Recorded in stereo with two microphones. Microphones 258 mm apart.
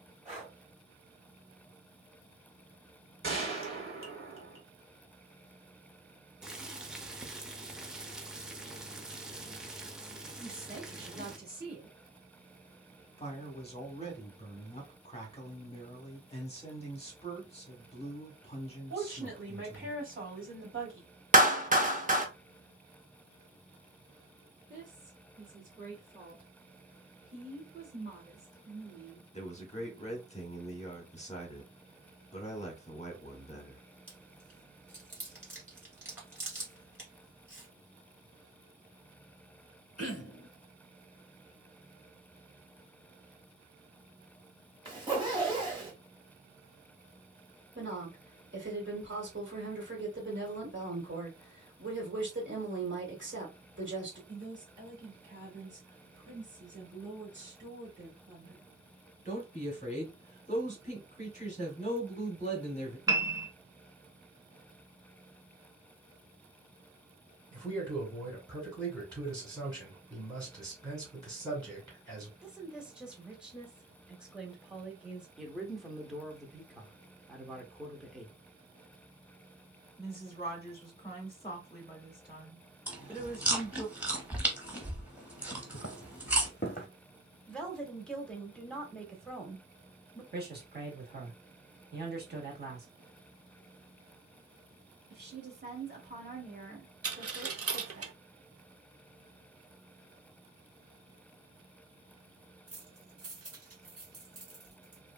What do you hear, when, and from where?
0.2 s breathing: 30° right (ahead or behind), 1.3 m
3.2 s a gunshot: 50° right (ahead or behind), 1.0 m
6.4 s boiling: 5° right (ahead or behind), 0.5 m
10.4 s a woman speaking: 35° right (ahead or behind), 1.7 m
13.2 s a man speaking: 25° left (ahead or behind), 0.9 m
18.9 s a woman speaking: 50° right (ahead or behind), 1.8 m
21.3 s a clap: 30° right (ahead or behind), 0.6 m
24.7 s a woman speaking: 25° right (ahead or behind), 1.0 m
29.3 s a man speaking: 25° left (ahead or behind), 0.9 m
34.1 s chewing: 10° right (ahead or behind), 1.6 m
40.0 s throat clearing: 70° left (ahead or behind), 0.6 m
44.9 s a zipper: 20° right (ahead or behind), 1.4 m
47.8 s a woman speaking: 45° right (ahead or behind), 1.9 m
54.3 s a woman speaking: 45° right (ahead or behind), 1.6 m
59.2 s a woman speaking: 30° left (ahead or behind), 1.2 m
63.1 s a piano: 15° right (ahead or behind), 0.8 m
67.5 s a man speaking: 15° right (ahead or behind), 1.7 m
72.4 s a woman speaking: 5° right (ahead or behind), 0.9 m
75.4 s a man speaking: centre (ahead or behind), 0.7 m
80.0 s a woman speaking: 20° left (ahead or behind), 0.9 m
82.9 s chewing: 5° right (ahead or behind), 0.8 m
85.7 s footsteps: 60° left (ahead or behind), 0.8 m; by 86.9 s 30° left (ahead or behind), 0.6 m
87.5 s a woman speaking: 5° left (ahead or behind), 0.9 m
90.3 s a man speaking: 40° right (ahead or behind), 1.1 m
95.1 s a woman speaking: 40° right (ahead or behind), 1.2 m
97.0 s a dropped coin: 65° right (ahead or behind), 0.5 m
102.7 s keys jangling: 65° right (ahead or behind), 1.2 m